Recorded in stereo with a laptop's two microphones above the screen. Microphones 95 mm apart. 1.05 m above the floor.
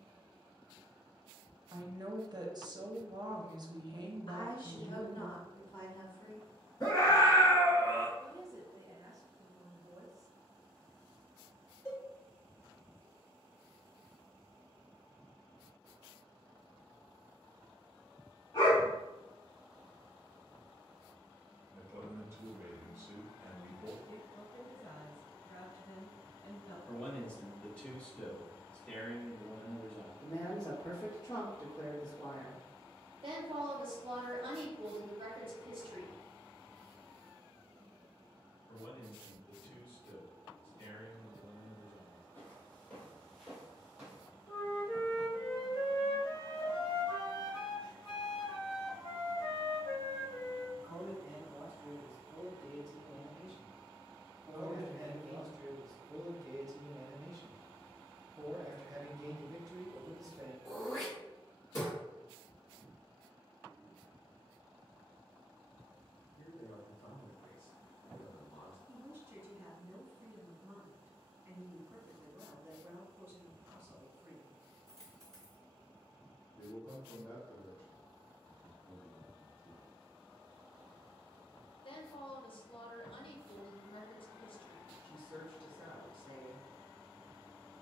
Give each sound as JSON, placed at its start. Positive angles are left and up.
{"t": 1.7, "sound": "a woman speaking", "side_deg": -45, "distance_m": 0.6}
{"t": 4.3, "sound": "a woman speaking", "side_deg": 55, "distance_m": 1.1}
{"t": 6.8, "sound": "a scream", "side_deg": 40, "distance_m": 1.4}
{"t": 8.2, "sound": "a woman speaking", "side_deg": -40, "distance_m": 0.7}
{"t": 11.8, "sound": "a cowbell", "side_deg": 25, "distance_m": 0.9}
{"t": 18.5, "sound": "a dog barking", "side_deg": 55, "distance_m": 1.6}
{"t": 21.7, "sound": "a man speaking", "side_deg": -30, "distance_m": 0.7}
{"t": 24.1, "sound": "a woman speaking", "side_deg": 50, "distance_m": 1.7}
{"t": 26.9, "sound": "a man speaking", "side_deg": 15, "distance_m": 0.9}
{"t": 30.2, "sound": "a man speaking", "side_deg": 45, "distance_m": 0.9}
{"t": 33.2, "sound": "a woman speaking", "side_deg": -55, "distance_m": 0.6}
{"t": 38.7, "sound": "a man speaking", "side_deg": 65, "distance_m": 1.1}
{"t": 42.4, "sound": "footsteps", "side_deg": 25, "distance_m": 1.3}
{"t": 44.5, "sound": "a flute", "side_deg": 50, "distance_m": 0.9}
{"t": 50.8, "sound": "a man speaking", "side_deg": -10, "distance_m": 1.0}
{"t": 54.5, "sound": "a man speaking", "side_deg": -40, "distance_m": 0.7}
{"t": 60.6, "sound": "throat clearing", "side_deg": 40, "distance_m": 1.3}
{"t": 66.4, "sound": "a man speaking", "side_deg": 70, "distance_m": 1.1}
{"t": 68.9, "sound": "a woman speaking", "side_deg": -25, "distance_m": 1.1}
{"t": 74.9, "sound": "a dropped coin", "side_deg": 5, "distance_m": 1.2}
{"t": 76.6, "sound": "a man speaking", "side_deg": 25, "distance_m": 0.5}
{"t": 81.8, "sound": "a woman speaking", "side_deg": 60, "distance_m": 0.5}
{"t": 85.0, "sound": "a woman speaking", "side_deg": 55, "distance_m": 1.3}